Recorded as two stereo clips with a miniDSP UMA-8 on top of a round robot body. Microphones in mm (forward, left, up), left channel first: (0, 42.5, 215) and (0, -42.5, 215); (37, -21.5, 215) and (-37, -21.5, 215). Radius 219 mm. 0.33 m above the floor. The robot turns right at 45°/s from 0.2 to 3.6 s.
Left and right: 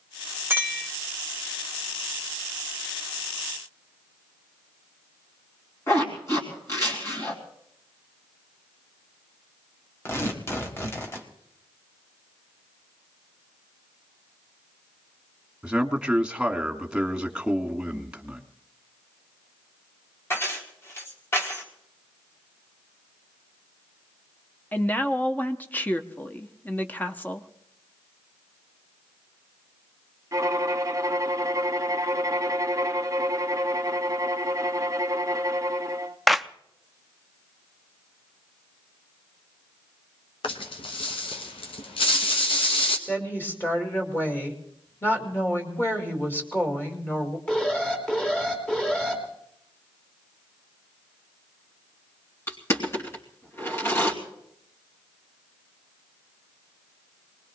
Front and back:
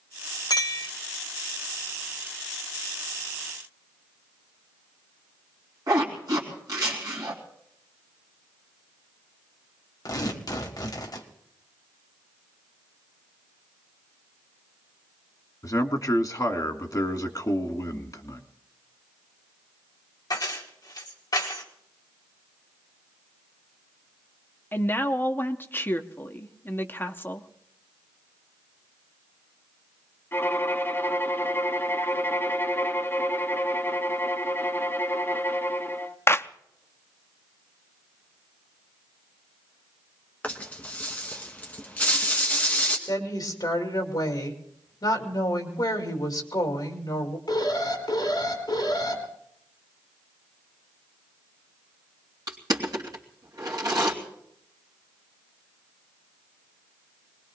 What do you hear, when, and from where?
0.5 s a clink: 25° right, 1.5 m; by 0.9 s 5° right, 1.5 m
5.9 s a zipper: 145° left, 3 m
10.1 s tearing paper: 30° left, 1.8 m
15.6 s a man speaking: 5° right, 1.9 m
20.3 s keys jangling: 30° left, 2 m
24.7 s a woman speaking: 35° left, 1.1 m
30.3 s a violin: 50° right, 1.1 m
36.3 s a clap: straight ahead, 0.7 m
40.4 s a rattle: 70° left, 1.0 m
43.1 s a woman speaking: 25° left, 2.5 m
47.5 s an alarm: 15° left, 4 m
52.5 s crushing: 150° left, 2.5 m